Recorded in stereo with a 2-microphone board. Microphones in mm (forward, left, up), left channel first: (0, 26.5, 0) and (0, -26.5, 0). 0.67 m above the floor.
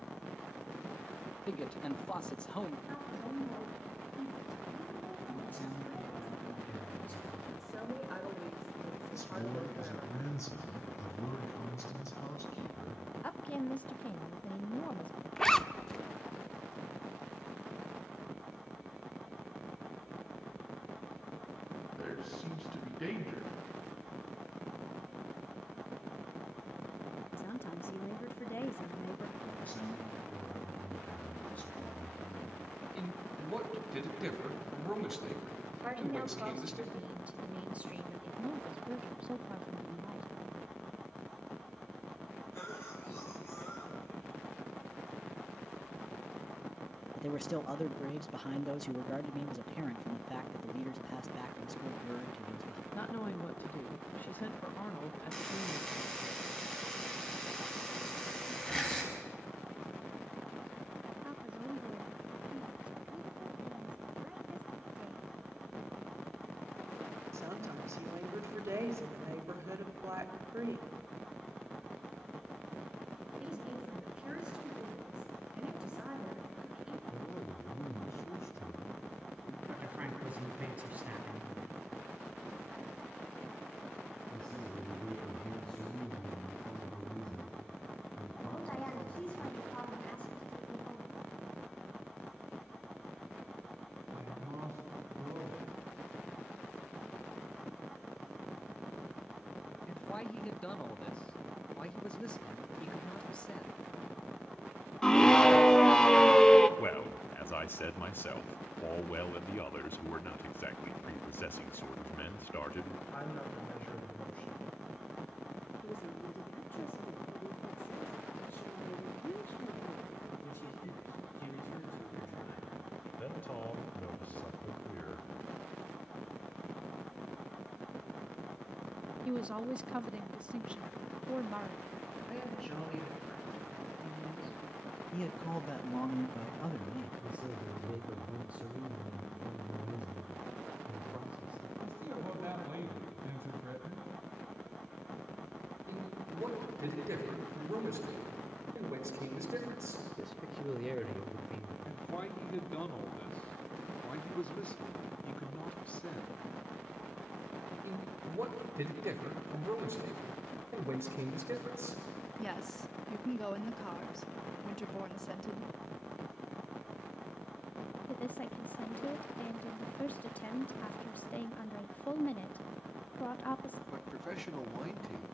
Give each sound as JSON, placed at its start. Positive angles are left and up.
{"t": 1.5, "sound": "a man speaking", "side_deg": 20, "distance_m": 0.9}
{"t": 2.9, "sound": "a woman speaking", "side_deg": -5, "distance_m": 4.0}
{"t": 5.3, "sound": "a man speaking", "side_deg": 40, "distance_m": 9.0}
{"t": 7.5, "sound": "a woman speaking", "side_deg": -5, "distance_m": 3.0}
{"t": 9.1, "sound": "a man speaking", "side_deg": 80, "distance_m": 4.5}
{"t": 13.2, "sound": "a woman speaking", "side_deg": 30, "distance_m": 0.8}
{"t": 15.4, "sound": "a zipper", "side_deg": 10, "distance_m": 0.6}
{"t": 22.0, "sound": "a man speaking", "side_deg": 5, "distance_m": 7.0}
{"t": 27.4, "sound": "a woman speaking", "side_deg": 50, "distance_m": 0.9}
{"t": 29.4, "sound": "a man speaking", "side_deg": 35, "distance_m": 6.5}
{"t": 33.0, "sound": "a man speaking", "side_deg": -5, "distance_m": 4.0}
{"t": 35.8, "sound": "a woman speaking", "side_deg": -25, "distance_m": 3.0}
{"t": 38.4, "sound": "a woman speaking", "side_deg": -25, "distance_m": 0.8}
{"t": 42.5, "sound": "a cough", "side_deg": 60, "distance_m": 3.5}
{"t": 47.2, "sound": "a man speaking", "side_deg": 5, "distance_m": 0.6}
{"t": 52.9, "sound": "a woman speaking", "side_deg": 40, "distance_m": 1.0}
{"t": 55.3, "sound": "a buzzer", "side_deg": 15, "distance_m": 6.5}
{"t": 61.2, "sound": "a woman speaking", "side_deg": -25, "distance_m": 0.8}
{"t": 67.3, "sound": "a woman speaking", "side_deg": -75, "distance_m": 3.0}
{"t": 73.4, "sound": "a woman speaking", "side_deg": -15, "distance_m": 7.0}
{"t": 77.1, "sound": "a man speaking", "side_deg": 70, "distance_m": 2.0}
{"t": 79.7, "sound": "a man speaking", "side_deg": -30, "distance_m": 5.0}
{"t": 84.3, "sound": "a man speaking", "side_deg": 20, "distance_m": 5.0}
{"t": 88.5, "sound": "a woman speaking", "side_deg": 30, "distance_m": 6.0}
{"t": 94.1, "sound": "a man speaking", "side_deg": -80, "distance_m": 6.0}
{"t": 99.9, "sound": "a man speaking", "side_deg": 20, "distance_m": 1.1}
{"t": 105.0, "sound": "a scream", "side_deg": 15, "distance_m": 1.1}
{"t": 106.8, "sound": "a man speaking", "side_deg": 45, "distance_m": 1.1}
{"t": 113.1, "sound": "a man speaking", "side_deg": 30, "distance_m": 3.5}
{"t": 115.8, "sound": "a woman speaking", "side_deg": 45, "distance_m": 1.6}
{"t": 120.4, "sound": "a man speaking", "side_deg": 80, "distance_m": 9.0}
{"t": 123.2, "sound": "a man speaking", "side_deg": 35, "distance_m": 3.0}
{"t": 129.2, "sound": "a woman speaking", "side_deg": -25, "distance_m": 0.5}
{"t": 132.3, "sound": "a woman speaking", "side_deg": 10, "distance_m": 10.0}
{"t": 135.1, "sound": "a man speaking", "side_deg": 20, "distance_m": 1.1}
{"t": 137.2, "sound": "a man speaking", "side_deg": -25, "distance_m": 2.5}
{"t": 141.8, "sound": "a man speaking", "side_deg": -50, "distance_m": 5.5}
{"t": 145.9, "sound": "a man speaking", "side_deg": -75, "distance_m": 8.5}
{"t": 150.2, "sound": "a man speaking", "side_deg": 0, "distance_m": 1.8}
{"t": 151.8, "sound": "a man speaking", "side_deg": 25, "distance_m": 1.7}
{"t": 157.8, "sound": "a man speaking", "side_deg": -60, "distance_m": 3.5}
{"t": 162.4, "sound": "a woman speaking", "side_deg": 10, "distance_m": 0.9}
{"t": 168.1, "sound": "a woman speaking", "side_deg": 35, "distance_m": 0.7}
{"t": 173.9, "sound": "a man speaking", "side_deg": -5, "distance_m": 1.6}